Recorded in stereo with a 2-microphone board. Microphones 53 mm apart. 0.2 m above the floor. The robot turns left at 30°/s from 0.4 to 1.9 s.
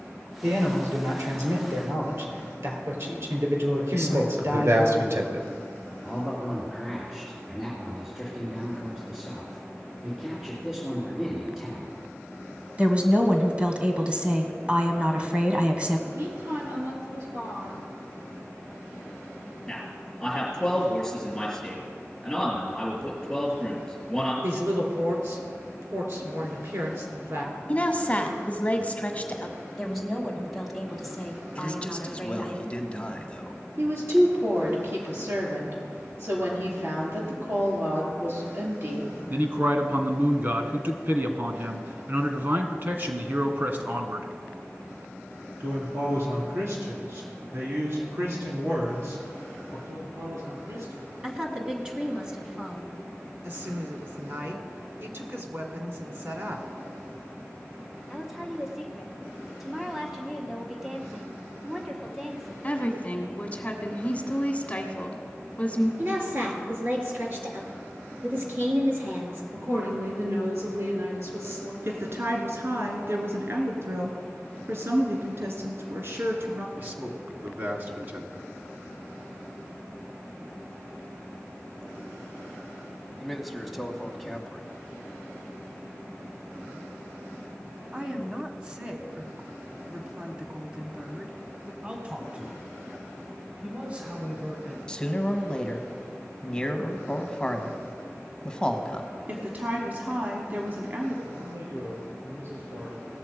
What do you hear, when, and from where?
0.4 s a man speaking: 55° right, 3.5 m; by 4.9 s 100° right, 3.5 m
3.9 s a man speaking: 65° right (ahead or behind), 2.5 m
6.0 s a man speaking: 10° right (ahead or behind), 3 m
12.8 s a woman speaking: 25° right (ahead or behind), 1.5 m
16.1 s a woman speaking: 70° right (ahead or behind), 4.5 m
19.7 s a man speaking: 5° left (ahead or behind), 3.5 m
24.4 s a man speaking: 60° right (ahead or behind), 3 m
27.7 s a woman speaking: 30° left (ahead or behind), 1.2 m
29.8 s a woman speaking: centre (ahead or behind), 1.2 m
31.6 s a man speaking: 20° left (ahead or behind), 1.0 m
33.8 s a woman speaking: 55° right (ahead or behind), 4 m
39.3 s a man speaking: 40° right (ahead or behind), 1.6 m
45.6 s a man speaking: 50° right (ahead or behind), 2.5 m
49.9 s a man speaking: 70° right (ahead or behind), 5 m
51.2 s a woman speaking: 15° right (ahead or behind), 1.7 m
53.4 s a woman speaking: 50° right (ahead or behind), 1.8 m
58.1 s a woman speaking: 5° right (ahead or behind), 1.1 m
62.6 s a woman speaking: 30° left (ahead or behind), 1.4 m
66.0 s a woman speaking: 45° right (ahead or behind), 3 m
69.5 s a woman speaking: 65° right (ahead or behind), 4 m
71.8 s a woman speaking: 50° right (ahead or behind), 2.5 m
76.8 s a man speaking: 40° right (ahead or behind), 1.6 m
83.2 s a man speaking: 5° right (ahead or behind), 1.0 m
87.9 s a woman speaking: 20° right (ahead or behind), 1.0 m
91.8 s a man speaking: 25° right (ahead or behind), 1.5 m
94.9 s a man speaking: 15° left (ahead or behind), 1.0 m
99.3 s a woman speaking: 35° right (ahead or behind), 1.2 m
101.3 s a man speaking: 65° right (ahead or behind), 4.5 m